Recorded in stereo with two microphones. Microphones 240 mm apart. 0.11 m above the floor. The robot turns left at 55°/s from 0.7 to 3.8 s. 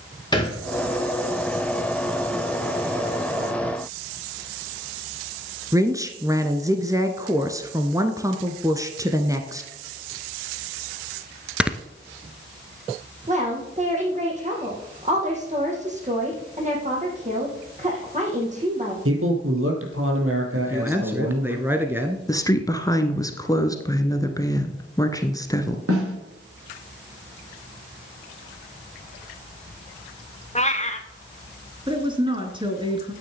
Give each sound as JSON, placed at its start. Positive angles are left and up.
{"t": 0.3, "sound": "a thud", "side_deg": 15, "distance_m": 4.5}
{"t": 5.7, "sound": "a woman speaking", "side_deg": -15, "distance_m": 1.3}
{"t": 11.6, "sound": "snoring", "side_deg": -5, "distance_m": 1.0}
{"t": 13.3, "sound": "a woman speaking", "side_deg": -30, "distance_m": 4.5}
{"t": 19.1, "sound": "a man speaking", "side_deg": -65, "distance_m": 3.0}
{"t": 20.5, "sound": "a man speaking", "side_deg": -10, "distance_m": 1.1}
{"t": 22.3, "sound": "a woman speaking", "side_deg": 15, "distance_m": 1.2}
{"t": 25.9, "sound": "a snare drum", "side_deg": -75, "distance_m": 5.5}
{"t": 30.6, "sound": "a cat meowing", "side_deg": 30, "distance_m": 1.5}
{"t": 31.9, "sound": "a woman speaking", "side_deg": -20, "distance_m": 1.7}